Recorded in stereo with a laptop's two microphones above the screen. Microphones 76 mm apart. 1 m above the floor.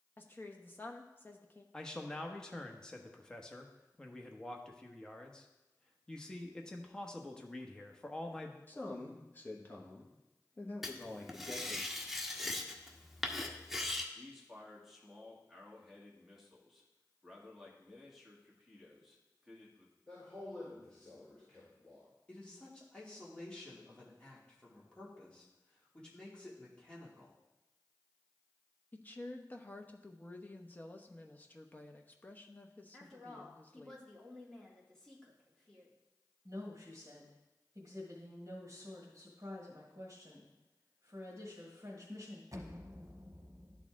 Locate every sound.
0.2 s a woman speaking: 25° left (ahead or behind), 1.0 m
1.7 s a man speaking: 10° left (ahead or behind), 1.1 m
8.7 s a man speaking: 25° left (ahead or behind), 1.5 m
10.8 s writing: 5° right (ahead or behind), 0.8 m
14.1 s a man speaking: 5° right (ahead or behind), 2 m
20.1 s a man speaking: 20° left (ahead or behind), 3.5 m
22.3 s a man speaking: 15° left (ahead or behind), 2.5 m
28.9 s a woman speaking: 25° left (ahead or behind), 0.9 m
32.9 s a woman speaking: 10° left (ahead or behind), 2 m
36.5 s a woman speaking: 45° right (ahead or behind), 1.6 m
42.5 s an explosion: 45° right (ahead or behind), 0.8 m